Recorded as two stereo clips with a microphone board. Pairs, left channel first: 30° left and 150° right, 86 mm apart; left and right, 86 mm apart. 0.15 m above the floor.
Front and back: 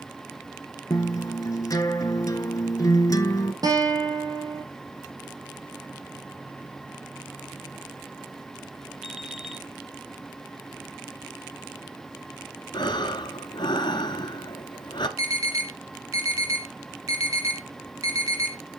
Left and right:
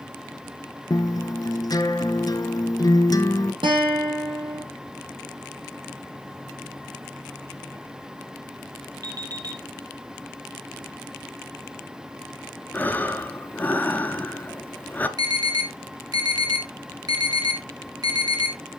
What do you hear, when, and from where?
0.9 s a guitar: 65° left, 0.9 m
3.6 s a guitar: 110° right, 3 m
9.0 s an alarm clock: 65° right, 0.8 m
12.7 s breathing: 25° left, 0.7 m
15.2 s an alarm: 115° right, 2.5 m